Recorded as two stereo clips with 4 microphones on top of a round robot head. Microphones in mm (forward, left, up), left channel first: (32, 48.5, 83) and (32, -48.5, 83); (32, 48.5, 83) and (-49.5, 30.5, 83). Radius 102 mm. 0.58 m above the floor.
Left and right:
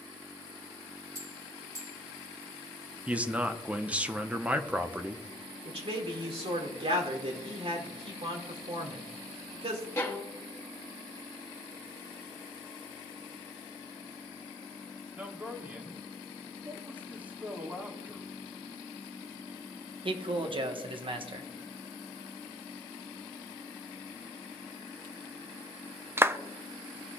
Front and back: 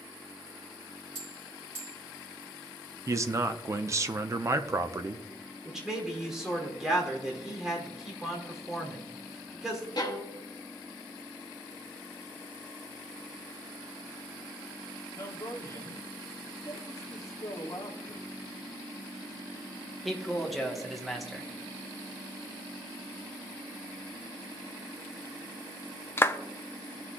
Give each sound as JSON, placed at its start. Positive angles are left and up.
{"t": 1.1, "sound": "a bell", "azimuth_deg": -145, "distance_m": 2.5}
{"t": 3.1, "sound": "a man speaking", "azimuth_deg": -155, "distance_m": 0.7}
{"t": 5.7, "sound": "a man speaking", "azimuth_deg": -85, "distance_m": 2.0}
{"t": 10.0, "sound": "a violin", "azimuth_deg": 30, "distance_m": 1.4}
{"t": 15.1, "sound": "a man speaking", "azimuth_deg": -20, "distance_m": 1.6}
{"t": 20.1, "sound": "a man speaking", "azimuth_deg": -75, "distance_m": 1.0}
{"t": 26.2, "sound": "a clap", "azimuth_deg": -35, "distance_m": 0.6}